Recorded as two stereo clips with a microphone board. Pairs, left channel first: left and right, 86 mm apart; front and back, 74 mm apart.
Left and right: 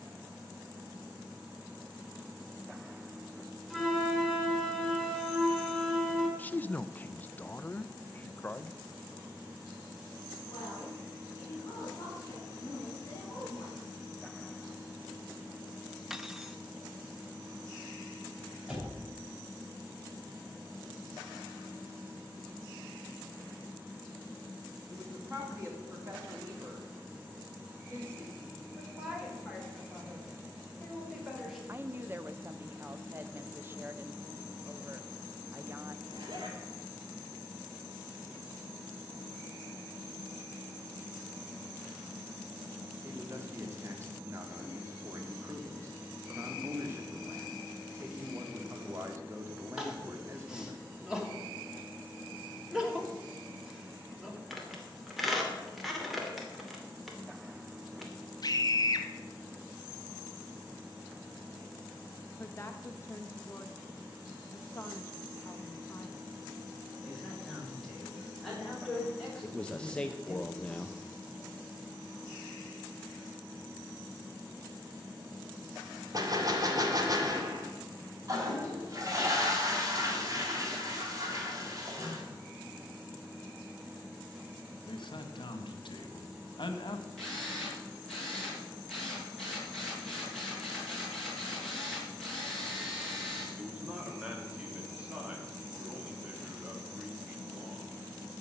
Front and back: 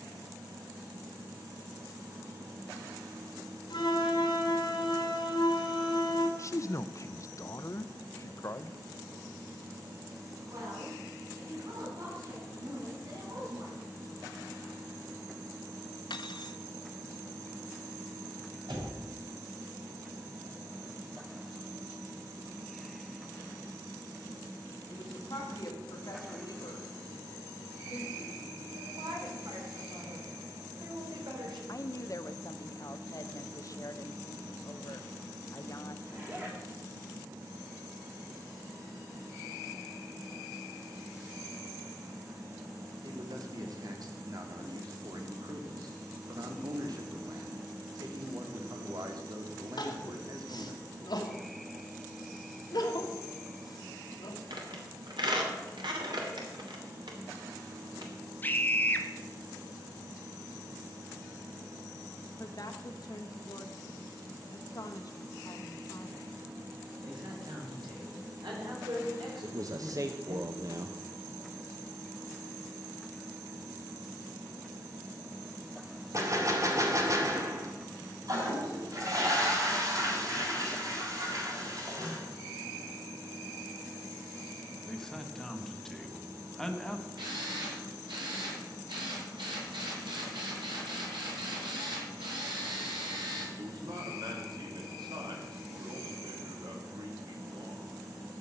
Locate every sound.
3.7 s a flute: 5° right, 2 m
6.4 s a man speaking: 25° left, 0.5 m
10.5 s a woman speaking: 140° left, 5.5 m
16.1 s cutlery clinking: 5° right, 0.7 m
18.7 s a door slam: 170° right, 4 m
24.9 s a woman speaking: 35° right, 3 m
28.8 s a woman speaking: 175° right, 4 m
31.7 s a woman speaking: 30° right, 0.6 m
36.0 s a zipper: 115° right, 3.5 m
43.0 s a man speaking: 150° right, 1.8 m
49.8 s crying: 5° right, 1.7 m
54.5 s a squeak: straight behind, 2.5 m
58.4 s a scream: 60° left, 1.4 m
62.4 s a woman speaking: 25° left, 0.8 m
67.0 s a man speaking: 175° left, 5.5 m
69.4 s a man speaking: 165° left, 0.7 m
76.1 s a gunshot: 135° right, 1.9 m
78.3 s a toilet flushing: 140° right, 3.5 m
84.9 s a man speaking: 85° left, 1.4 m
87.2 s a drill: 175° left, 6 m
93.5 s a man speaking: 165° right, 2.5 m